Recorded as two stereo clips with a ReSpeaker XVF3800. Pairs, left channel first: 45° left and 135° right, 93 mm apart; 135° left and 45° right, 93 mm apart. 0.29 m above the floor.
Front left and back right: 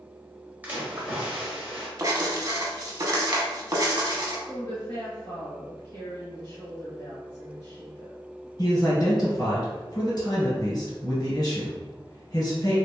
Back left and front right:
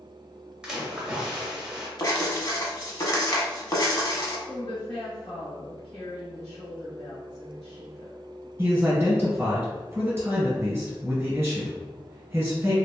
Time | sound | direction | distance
0.6 | a splash | 110° right | 0.9 m
2.0 | writing | straight behind | 0.6 m
4.5 | a woman speaking | 70° left | 1.2 m
8.6 | a man speaking | 15° left | 1.8 m